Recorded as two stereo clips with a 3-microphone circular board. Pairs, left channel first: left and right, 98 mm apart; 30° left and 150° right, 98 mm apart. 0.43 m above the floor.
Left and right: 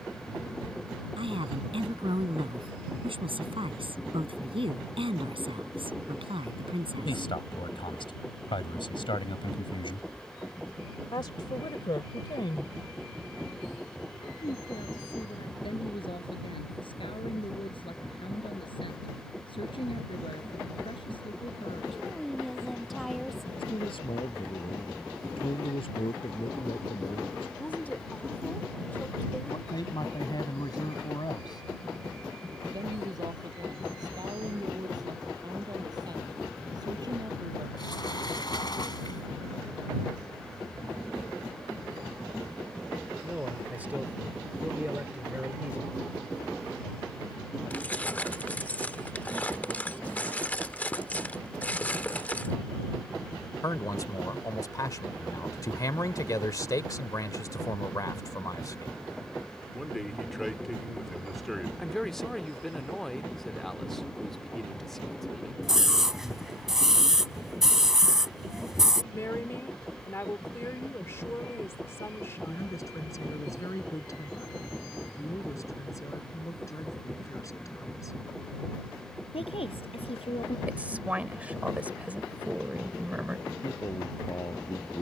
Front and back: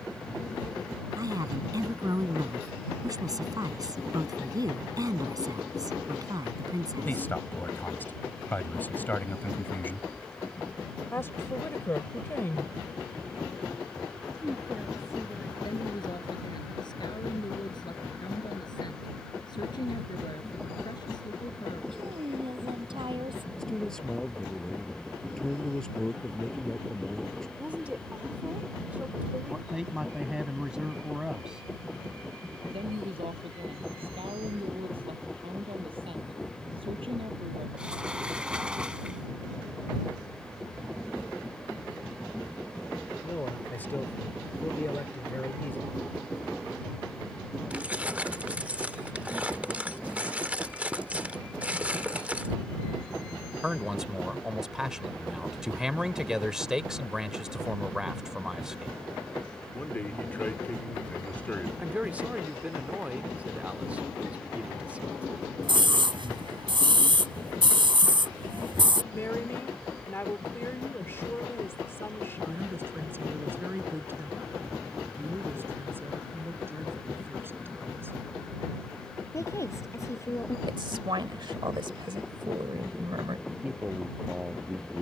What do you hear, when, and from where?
1.2 s a woman speaking: 100° right
7.0 s a man speaking: 95° left
11.1 s a woman speaking: 85° left
14.2 s a woman speaking: 130° left
15.6 s a woman speaking: 70° left
21.9 s a woman speaking: straight behind
23.6 s a man speaking: 115° left
27.6 s a woman speaking: 150° left
29.5 s a man speaking: 130° left
32.7 s a woman speaking: 135° right
37.8 s a sliding door: 130° left
43.2 s a man speaking: 30° right
47.7 s keys jangling: 150° left
53.6 s a man speaking: 130° left
59.7 s a man speaking: 5° left
61.8 s a man speaking: 170° left
65.6 s a scream: 175° right
69.1 s a woman speaking: 65° left
72.5 s a woman speaking: 145° left
79.3 s a woman speaking: 90° left
80.7 s a woman speaking: 160° right
83.5 s a man speaking: 135° left